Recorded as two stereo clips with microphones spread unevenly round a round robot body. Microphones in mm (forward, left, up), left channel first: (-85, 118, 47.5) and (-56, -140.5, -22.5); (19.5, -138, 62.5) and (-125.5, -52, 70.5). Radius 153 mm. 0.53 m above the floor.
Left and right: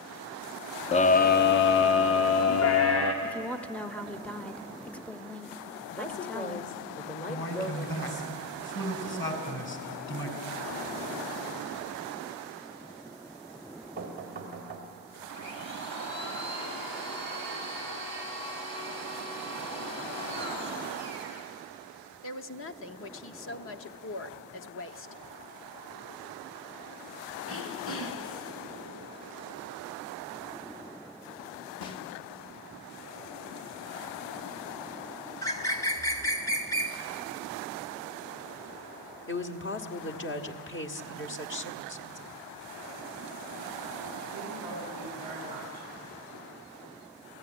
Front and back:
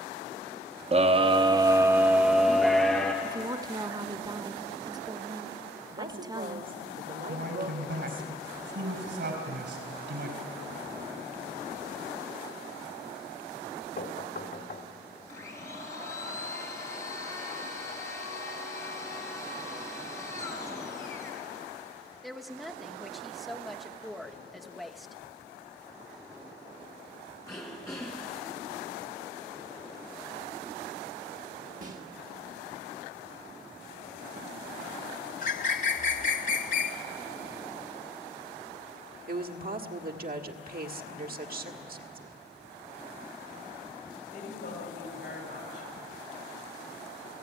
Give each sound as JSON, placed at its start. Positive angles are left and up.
{"t": 0.9, "sound": "a scream", "azimuth_deg": 170, "distance_m": 0.7}
{"t": 3.2, "sound": "a woman speaking", "azimuth_deg": -160, "distance_m": 1.0}
{"t": 5.9, "sound": "a woman speaking", "azimuth_deg": 165, "distance_m": 1.5}
{"t": 7.3, "sound": "a man speaking", "azimuth_deg": 145, "distance_m": 4.5}
{"t": 14.0, "sound": "knocking", "azimuth_deg": -30, "distance_m": 2.0}
{"t": 15.3, "sound": "a blender", "azimuth_deg": 25, "distance_m": 2.0}
{"t": 22.2, "sound": "a woman speaking", "azimuth_deg": 55, "distance_m": 0.9}
{"t": 27.5, "sound": "throat clearing", "azimuth_deg": 45, "distance_m": 1.1}
{"t": 31.8, "sound": "a snare drum", "azimuth_deg": 115, "distance_m": 1.7}
{"t": 35.4, "sound": "a bird", "azimuth_deg": 15, "distance_m": 0.5}
{"t": 39.3, "sound": "a woman speaking", "azimuth_deg": 140, "distance_m": 1.7}
{"t": 44.3, "sound": "a woman speaking", "azimuth_deg": -15, "distance_m": 4.5}